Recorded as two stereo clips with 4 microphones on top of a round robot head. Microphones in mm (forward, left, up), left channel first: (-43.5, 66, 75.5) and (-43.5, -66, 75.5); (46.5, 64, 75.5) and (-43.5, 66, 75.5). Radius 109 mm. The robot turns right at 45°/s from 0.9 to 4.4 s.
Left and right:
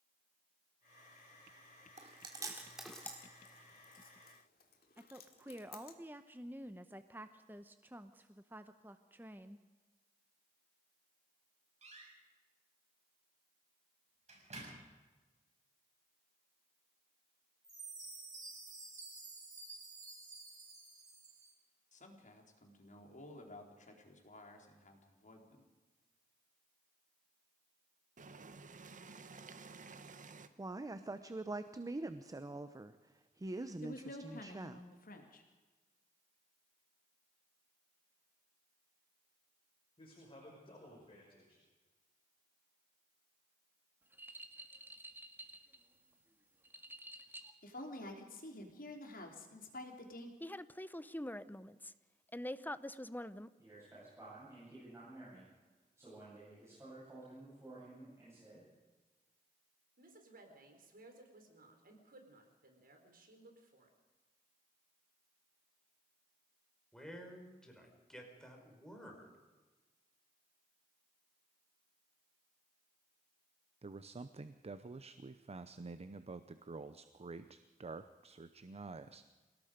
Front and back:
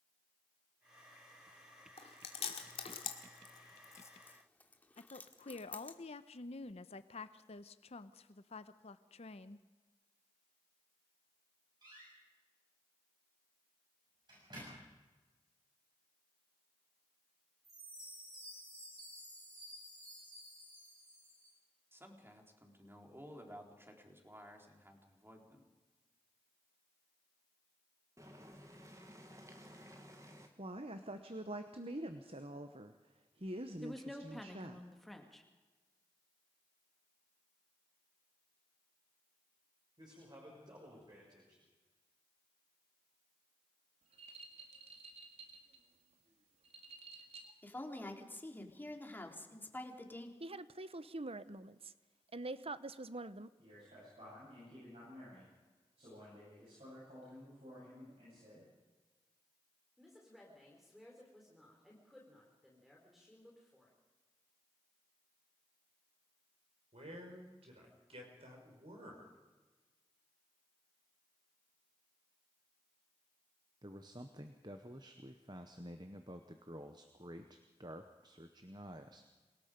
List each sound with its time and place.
2.0 s chewing: 40° right, 1.4 m; by 6.0 s 70° left, 1.4 m
5.0 s a woman speaking: 10° right, 0.7 m
11.8 s a door slam: 125° right, 7.5 m
17.6 s a chime: 120° right, 7.5 m
21.9 s a man speaking: 115° left, 4 m
28.2 s boiling: 115° right, 1.2 m
30.6 s a woman speaking: 155° right, 0.9 m
33.8 s a woman speaking: 90° left, 2.5 m
40.0 s a man speaking: 140° left, 5.5 m
44.0 s a rattle: 165° right, 1.8 m
47.6 s a woman speaking: 70° left, 3.5 m
50.4 s a woman speaking: 165° left, 0.8 m
53.6 s a man speaking: 160° right, 10 m
60.0 s a woman speaking: 95° right, 4.5 m
66.9 s a man speaking: 175° left, 5 m
73.8 s a man speaking: 130° right, 0.8 m